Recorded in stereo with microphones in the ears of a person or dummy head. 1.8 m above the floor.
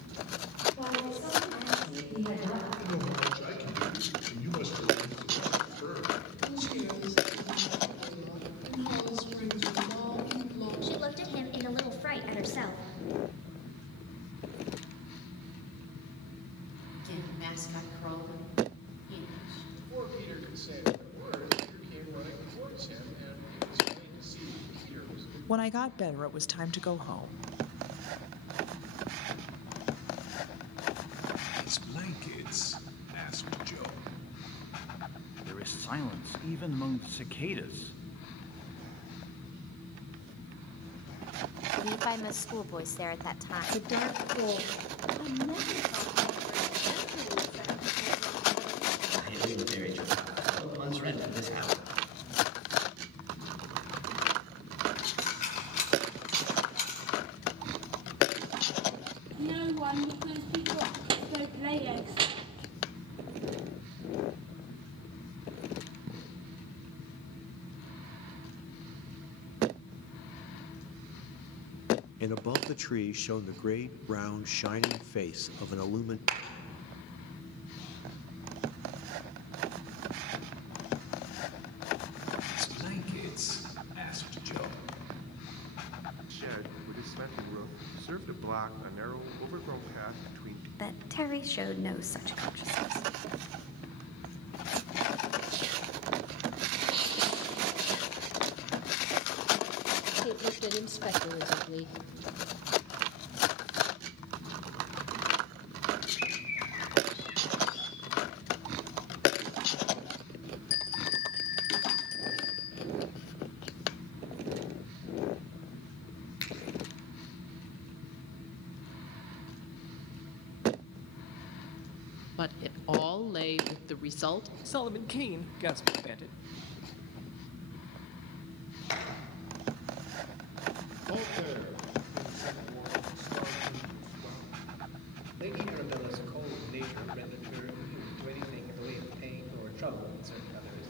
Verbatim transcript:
When I got better, it was time to go home. These blankets, asked Joe. There is silence even among the cicadas. What do you find most schoolboys there at that time? The dark hole. I live there, Joe. twelve months rent for this house. Because people don't lay eggs. And above the tree shone the great, round, shining face of an illumined. Blankets, asked Joe. Shed with a slanting roof served to block a narrow, overgrown path between. But Terry showed no such consciousness. Kate looked at him speculatively. But it all lay with the result. Solomon Kane, gasped Bandit. Halt there. Lady Arabella's cold nature rendered her immune to anything in the way of pain or trouble in certain others.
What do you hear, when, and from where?
0.8 s a woman speaking: 25° left (ahead or behind), 9 m
2.8 s a man speaking: 60° left (ahead or behind), 5.5 m
6.4 s a woman speaking: 65° left (ahead or behind), 9 m
10.8 s a woman speaking: 60° left (ahead or behind), 2.5 m
16.9 s a woman speaking: 65° left (ahead or behind), 9 m
19.8 s a man speaking: 35° right (ahead or behind), 7.5 m
25.5 s a woman speaking: 70° left (ahead or behind), 0.7 m
31.5 s a man speaking: 80° left, 2 m
35.5 s a man speaking: 10° left (ahead or behind), 1.0 m
41.8 s a woman speaking: 20° left (ahead or behind), 0.7 m
43.7 s a woman speaking: 50° left (ahead or behind), 2 m
45.1 s a woman speaking: 15° left (ahead or behind), 4 m
49.2 s a man speaking: 40° right (ahead or behind), 7.5 m
55.0 s a dropped coin: 45° left (ahead or behind), 4 m
59.3 s a child speaking: 25° right (ahead or behind), 0.7 m
66.1 s a thud: 55° right (ahead or behind), 3.5 m
72.2 s a man speaking: 85° left, 0.6 m
76.3 s a clap: 45° right (ahead or behind), 2 m
82.4 s a man speaking: 85° left, 7 m
86.3 s a man speaking: 65° right (ahead or behind), 1.4 m
90.8 s a woman speaking: 15° left (ahead or behind), 1.3 m
96.8 s a sneeze: 30° right (ahead or behind), 3 m
100.2 s a woman speaking: 40° left (ahead or behind), 0.9 m
106.1 s a bird: 40° left (ahead or behind), 6 m
110.7 s a bell: 50° left (ahead or behind), 3.5 m
116.4 s a finger snap: 20° left (ahead or behind), 5 m
122.4 s a woman speaking: 75° left (ahead or behind), 0.6 m
124.7 s a man speaking: 25° left (ahead or behind), 0.5 m
128.9 s a clap: 40° left (ahead or behind), 8 m
131.1 s a man speaking: 40° right (ahead or behind), 2.5 m
135.4 s a man speaking: 50° right (ahead or behind), 4 m